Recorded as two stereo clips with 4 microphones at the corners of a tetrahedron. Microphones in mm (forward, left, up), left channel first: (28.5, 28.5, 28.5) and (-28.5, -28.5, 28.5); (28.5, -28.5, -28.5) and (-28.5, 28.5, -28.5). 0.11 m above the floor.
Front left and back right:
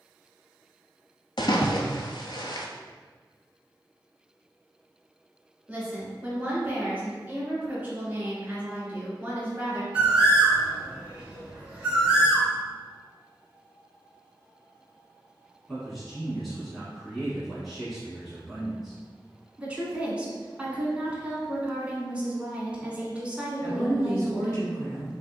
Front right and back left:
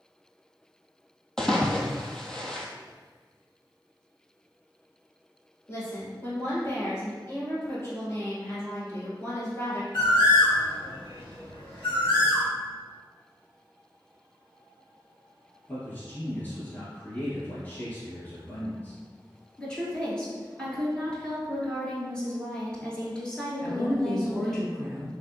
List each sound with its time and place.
1.4 s a splash: 35° left, 0.6 m
5.7 s a woman speaking: 75° right, 1.9 m
9.9 s a bird: 60° right, 1.7 m
15.7 s a man speaking: 40° right, 1.5 m
19.6 s a woman speaking: 95° right, 1.1 m
23.6 s a woman speaking: 25° left, 1.8 m